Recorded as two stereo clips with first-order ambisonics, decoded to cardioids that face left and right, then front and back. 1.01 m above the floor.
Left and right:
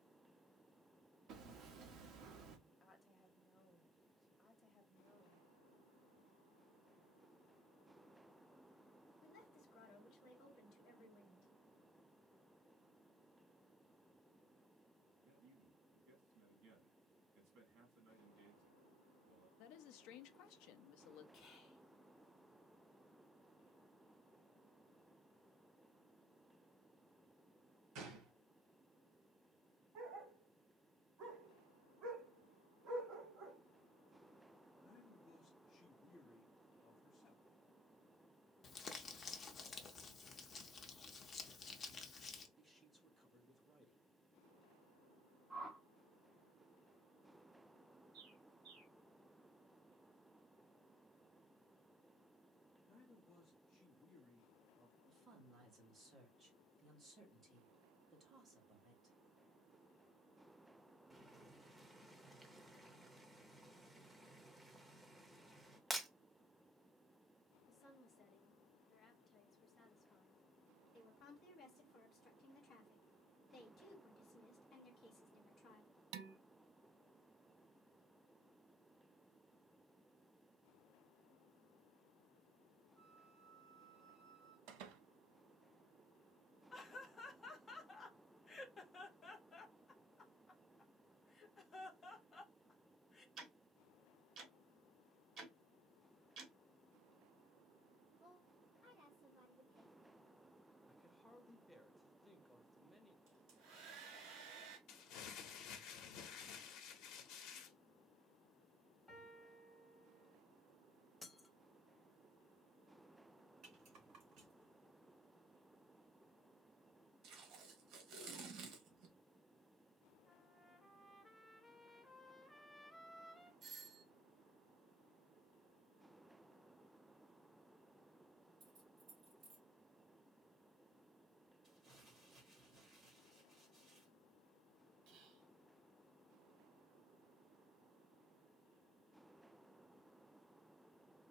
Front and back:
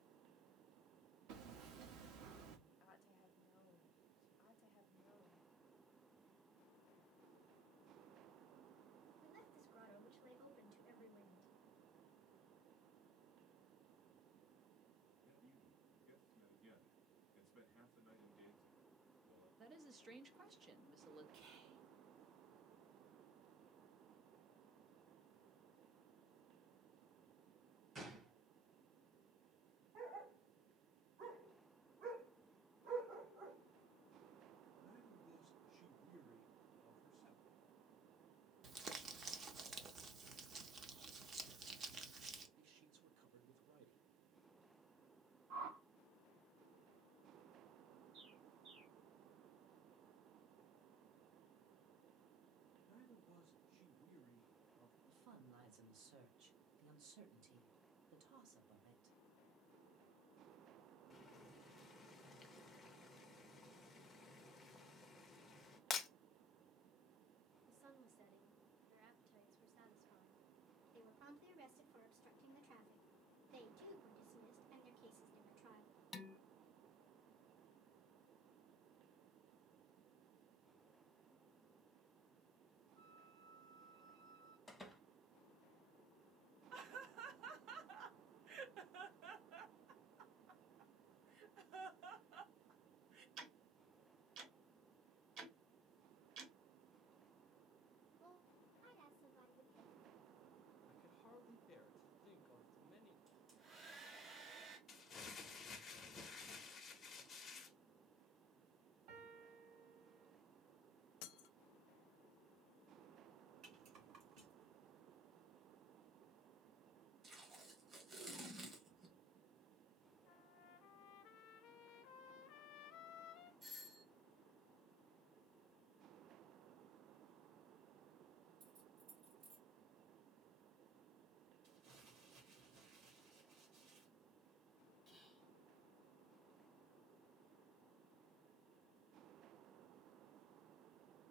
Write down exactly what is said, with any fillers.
That is a strange question, Miss Elizabeth. Okay. When was she weary of herself? These sheets were covered with writing. Was she weary of the fun lies in the search, the uncertainty, the toss-up of it. The sun was setting. Their appetites were satisfied. They were promptly arrested for obstructing the traffic. They, too, were dismissed and their cases never tried.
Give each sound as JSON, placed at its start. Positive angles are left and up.
{"t": 1.3, "sound": "hammering", "azimuth_deg": -145, "distance_m": 0.9}
{"t": 2.7, "sound": "a woman speaking", "azimuth_deg": 20, "distance_m": 0.8}
{"t": 9.2, "sound": "a woman speaking", "azimuth_deg": 145, "distance_m": 1.6}
{"t": 15.2, "sound": "a man speaking", "azimuth_deg": -120, "distance_m": 2.0}
{"t": 19.6, "sound": "a woman speaking", "azimuth_deg": 110, "distance_m": 0.6}
{"t": 21.3, "sound": "whispering", "azimuth_deg": 145, "distance_m": 1.4}
{"t": 27.9, "sound": "a gunshot", "azimuth_deg": -115, "distance_m": 1.5}
{"t": 29.9, "sound": "a dog barking", "azimuth_deg": -150, "distance_m": 2.5}
{"t": 34.8, "sound": "a man speaking", "azimuth_deg": 140, "distance_m": 0.9}
{"t": 38.6, "sound": "crumpling", "azimuth_deg": 140, "distance_m": 0.6}
{"t": 42.6, "sound": "a man speaking", "azimuth_deg": 180, "distance_m": 1.1}
{"t": 45.5, "sound": "a whoosh", "azimuth_deg": 180, "distance_m": 0.9}
{"t": 48.1, "sound": "a bird", "azimuth_deg": -140, "distance_m": 2.5}
{"t": 52.9, "sound": "a man speaking", "azimuth_deg": 150, "distance_m": 1.3}
{"t": 55.1, "sound": "a woman speaking", "azimuth_deg": -160, "distance_m": 1.5}
{"t": 61.1, "sound": "boiling", "azimuth_deg": -15, "distance_m": 0.6}
{"t": 65.9, "sound": "breaking glass", "azimuth_deg": -15, "distance_m": 0.6}
{"t": 67.7, "sound": "a woman speaking", "azimuth_deg": 155, "distance_m": 0.9}
{"t": 70.9, "sound": "a woman speaking", "azimuth_deg": 155, "distance_m": 1.6}
{"t": 76.1, "sound": "dishes clattering", "azimuth_deg": -80, "distance_m": 0.7}
{"t": 83.0, "sound": "a flute", "azimuth_deg": -150, "distance_m": 3.0}
{"t": 84.7, "sound": "a door slam", "azimuth_deg": -85, "distance_m": 0.8}
{"t": 86.7, "sound": "laughter", "azimuth_deg": 155, "distance_m": 0.7}
{"t": 93.4, "sound": "ticking", "azimuth_deg": -145, "distance_m": 1.2}
{"t": 98.2, "sound": "a woman speaking", "azimuth_deg": -160, "distance_m": 2.0}
{"t": 100.9, "sound": "a man speaking", "azimuth_deg": 5, "distance_m": 0.7}
{"t": 103.3, "sound": "a hair dryer", "azimuth_deg": -110, "distance_m": 1.9}
{"t": 104.9, "sound": "crumpling", "azimuth_deg": 65, "distance_m": 0.8}
{"t": 109.1, "sound": "a piano", "azimuth_deg": 165, "distance_m": 1.9}
{"t": 111.2, "sound": "breaking glass", "azimuth_deg": 10, "distance_m": 0.5}
{"t": 113.6, "sound": "a rattle", "azimuth_deg": -140, "distance_m": 3.0}
{"t": 117.2, "sound": "tape being pulled", "azimuth_deg": -115, "distance_m": 1.4}
{"t": 120.3, "sound": "a trumpet", "azimuth_deg": 5, "distance_m": 0.5}
{"t": 123.6, "sound": "a doorbell", "azimuth_deg": -105, "distance_m": 0.9}
{"t": 128.6, "sound": "keys jangling", "azimuth_deg": -145, "distance_m": 2.5}
{"t": 131.6, "sound": "crumpling", "azimuth_deg": -170, "distance_m": 2.0}
{"t": 135.1, "sound": "whispering", "azimuth_deg": -110, "distance_m": 1.3}